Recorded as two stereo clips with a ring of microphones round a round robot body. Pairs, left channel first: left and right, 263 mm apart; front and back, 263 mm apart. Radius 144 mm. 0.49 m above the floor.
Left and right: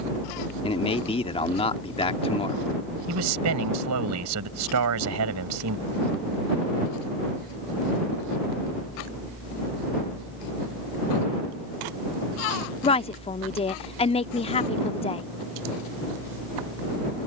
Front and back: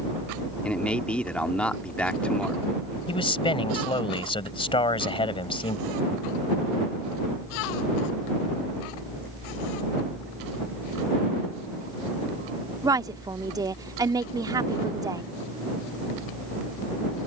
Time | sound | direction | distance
0.6 | a man speaking | 80° left | ?
3.1 | a man speaking | 70° right | ?
12.8 | a woman speaking | 120° left | ?